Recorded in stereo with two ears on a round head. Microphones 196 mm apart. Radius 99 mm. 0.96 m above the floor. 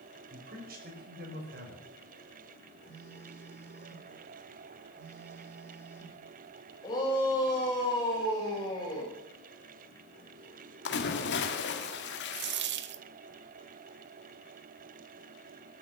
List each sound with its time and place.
0.3 s a man speaking: 40° right (ahead or behind), 5 m; by 1.9 s 50° right (ahead or behind), 4 m
2.9 s a phone buzzing: 55° right (ahead or behind), 8 m
6.8 s a shout: 20° left (ahead or behind), 5.5 m
10.8 s a splash: 50° left (ahead or behind), 1.7 m
12.3 s a dropped coin: 55° right (ahead or behind), 1.0 m